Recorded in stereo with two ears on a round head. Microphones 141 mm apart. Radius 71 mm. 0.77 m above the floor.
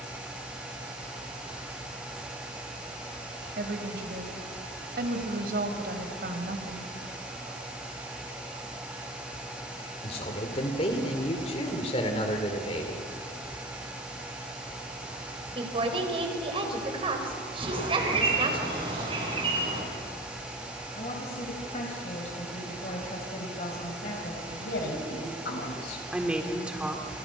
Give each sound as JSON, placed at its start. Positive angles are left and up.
{"t": 3.6, "sound": "a woman speaking", "side_deg": -70, "distance_m": 3.5}
{"t": 10.0, "sound": "a man speaking", "side_deg": 40, "distance_m": 2.5}
{"t": 15.6, "sound": "a woman speaking", "side_deg": -35, "distance_m": 4.0}
{"t": 17.6, "sound": "a bird", "side_deg": -30, "distance_m": 7.5}
{"t": 20.9, "sound": "a woman speaking", "side_deg": 45, "distance_m": 3.5}
{"t": 24.5, "sound": "a woman speaking", "side_deg": 80, "distance_m": 4.5}
{"t": 26.1, "sound": "a woman speaking", "side_deg": -5, "distance_m": 2.5}